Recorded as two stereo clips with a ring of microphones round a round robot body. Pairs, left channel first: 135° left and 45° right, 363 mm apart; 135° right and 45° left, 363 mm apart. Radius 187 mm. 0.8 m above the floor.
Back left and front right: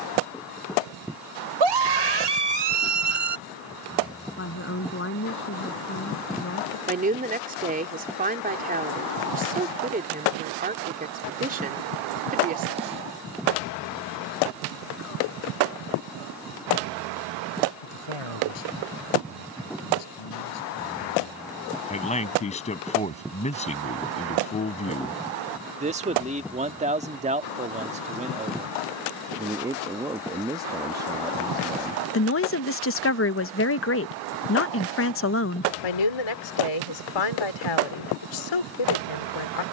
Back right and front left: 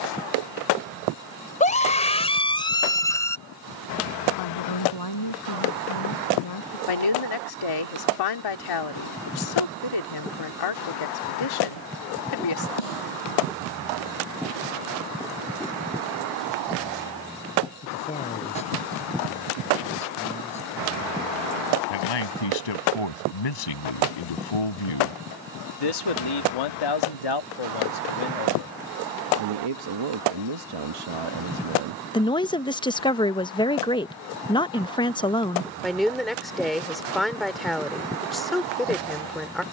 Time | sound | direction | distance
1.6 | a scream | 65° right | ?
4.4 | a woman speaking | 165° right | ?
6.9 | a woman speaking | 115° right | ?
12.8 | a snare drum | 120° right | ?
17.8 | a man speaking | 150° left | ?
21.9 | a man speaking | 150° right | ?
25.8 | a man speaking | 115° right | ?
29.4 | a man speaking | 35° left | ?
32.1 | a woman speaking | 155° left | ?
35.8 | a woman speaking | 135° left | ?